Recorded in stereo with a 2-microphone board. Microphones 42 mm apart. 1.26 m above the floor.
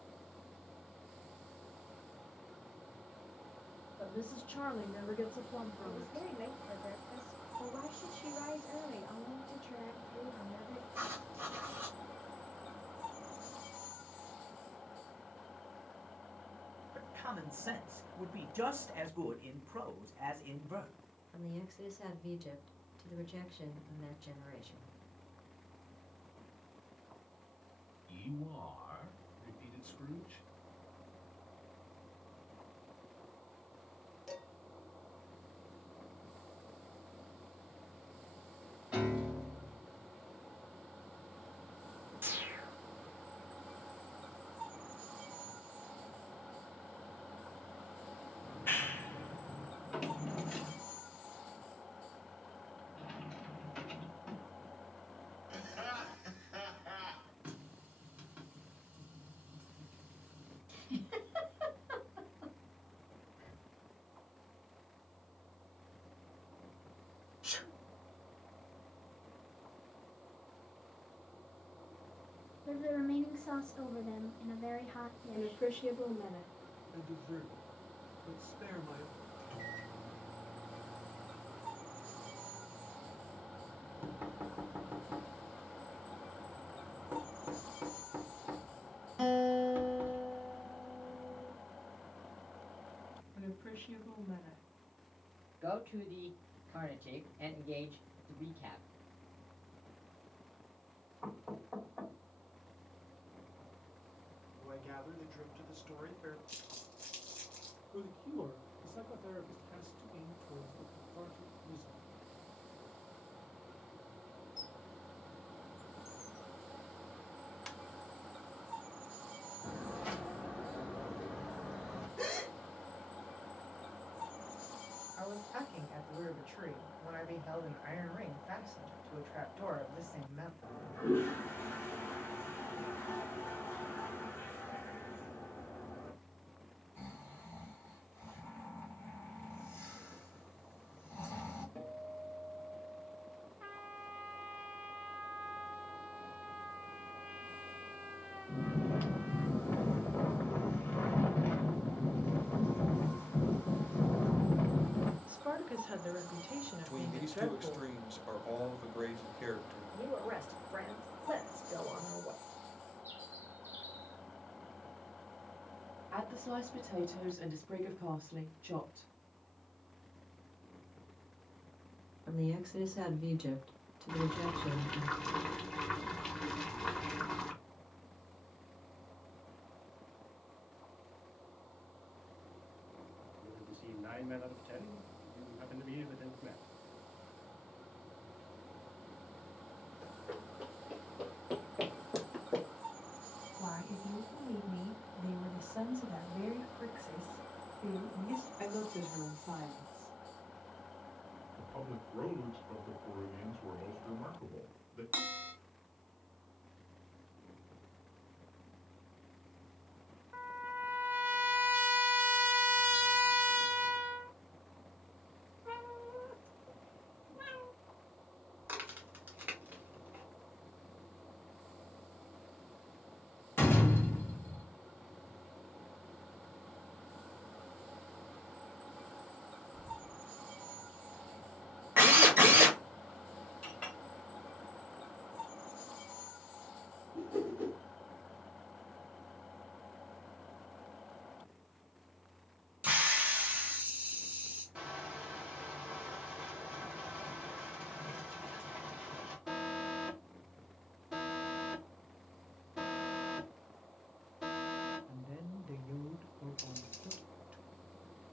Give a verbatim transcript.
But Missus Charlie never gets a plum from it. It was very late for breakfast. Well, why should she rise early only to drag through another... But common sense would be just as good in prose as in verb. From the exodus out of Egypt to the rejection of that generation. You are, repeated Scrooge. Pour the remaining sauce over them in a very hot dish. An appreciable minute. A dessert, but spare my... An appreciable minute. Go to the carnatic and engage the recap. I gather the drift of the story fair. For the cure, the psychotherapist has to aim towards the cathartic result. I was pecking at the root of a tree when I beheld an iron ring fastened to a trap door of the same metal. Spartacus had the reputation of Between being these two extremes are all the grades of character. You arrested friends. Let's go on our way. Add the sliced potatoes and a sprig of parsley, chopped. From the exodus out of Egypt to the rejection of... Would it seem nine men out of ten? You happen to be the tenth man. Why, if you'll believe me, they were the sons of that very Phrixus who, in his... I looked at her in silence. The public roads of the Corinthians were most remarkable. They...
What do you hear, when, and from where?
4.0 s a woman speaking: 30° left (ahead or behind), 1.1 m; by 6.3 s 20° left (ahead or behind), 1.0 m
5.8 s a woman speaking: 5° left (ahead or behind), 1.5 m
10.9 s writing: 60° right (ahead or behind), 1.3 m
16.9 s a man speaking: 65° right (ahead or behind), 0.9 m
21.3 s a woman speaking: centre (ahead or behind), 0.6 m
28.1 s a man speaking: 30° left (ahead or behind), 0.9 m
34.3 s dishes clattering: 5° left (ahead or behind), 1.0 m
38.9 s a piano: 25° right (ahead or behind), 1.9 m
42.2 s a whoosh: 65° right (ahead or behind), 0.7 m
48.4 s a clap: 65° left (ahead or behind), 0.7 m
49.8 s a drawer: 10° left (ahead or behind), 0.8 m
55.5 s laughter: 20° right (ahead or behind), 1.9 m
57.4 s a running tap: 35° right (ahead or behind), 1.3 m
60.7 s a giggle: 30° right (ahead or behind), 1.9 m
63.3 s breathing: 20° left (ahead or behind), 1.1 m
67.4 s a sneeze: 15° right (ahead or behind), 2.0 m
72.7 s a woman speaking: 20° left (ahead or behind), 0.5 m
75.3 s a woman speaking: 30° left (ahead or behind), 0.8 m
76.9 s a man speaking: 60° right (ahead or behind), 1.8 m
79.4 s a microwave: 25° right (ahead or behind), 1.7 m
83.0 s knocking: 60° right (ahead or behind), 0.8 m
89.2 s a guitar: 5° right (ahead or behind), 1.9 m
93.3 s a woman speaking: 45° left (ahead or behind), 1.3 m
95.6 s a man speaking: 45° right (ahead or behind), 1.0 m
101.2 s knocking: 5° right (ahead or behind), 1.7 m
104.6 s a man speaking: 10° left (ahead or behind), 1.5 m
106.5 s crumpling: 20° left (ahead or behind), 1.5 m
107.9 s a man speaking: 25° right (ahead or behind), 1.6 m
114.6 s a squeak: 15° right (ahead or behind), 1.0 m
117.7 s a ringtone: 10° left (ahead or behind), 0.9 m
119.6 s footsteps: 30° right (ahead or behind), 1.6 m; by 122.1 s 10° right (ahead or behind), 2.5 m
122.2 s a gasp: 20° left (ahead or behind), 1.0 m
125.1 s a man speaking: 20° right (ahead or behind), 1.9 m
130.6 s a toilet flushing: 65° left (ahead or behind), 1.2 m
137.0 s snoring: 70° left (ahead or behind), 1.4 m
141.8 s a guitar: 25° left (ahead or behind), 1.3 m
143.6 s a trumpet: 30° right (ahead or behind), 0.5 m
148.5 s snoring: 70° left (ahead or behind), 0.9 m
155.3 s a woman speaking: 35° right (ahead or behind), 0.6 m
156.8 s a man speaking: centre (ahead or behind), 0.7 m
159.9 s a woman speaking: 35° right (ahead or behind), 1.7 m
163.0 s a bird: 60° right (ahead or behind), 1.2 m
166.1 s a woman speaking: 40° right (ahead or behind), 1.4 m
172.3 s a woman speaking: 15° right (ahead or behind), 1.4 m
174.1 s boiling: 10° left (ahead or behind), 0.7 m
183.3 s a man speaking: 40° right (ahead or behind), 0.8 m
190.0 s running footsteps: 25° right (ahead or behind), 2.5 m; by 192.7 s 15° left (ahead or behind), 1.2 m
193.6 s a woman speaking: 40° right (ahead or behind), 1.8 m
198.6 s a woman speaking: 30° left (ahead or behind), 1.2 m
201.6 s a man speaking: 5° right (ahead or behind), 2 m
205.1 s a bell: 55° right (ahead or behind), 0.6 m
210.3 s a trumpet: 60° right (ahead or behind), 0.5 m
215.7 s a cat meowing: 50° right (ahead or behind), 1.8 m
218.6 s a crack: 50° right (ahead or behind), 1.1 m
223.6 s a door slam: 70° left (ahead or behind), 1.0 m
229.7 s a bird: 30° left (ahead or behind), 1.4 m
232.0 s a drill: 60° right (ahead or behind), 1.3 m
233.6 s a clink: 30° left (ahead or behind), 1.0 m
237.1 s a whoosh: 50° right (ahead or behind), 1.8 m
242.8 s a hiss: 40° right (ahead or behind), 0.8 m
244.8 s crushing: 30° right (ahead or behind), 1.4 m
249.5 s an alarm: 10° right (ahead or behind), 1.2 m
255.1 s a woman speaking: 35° right (ahead or behind), 0.5 m
256.6 s scissors: 70° left (ahead or behind), 1.0 m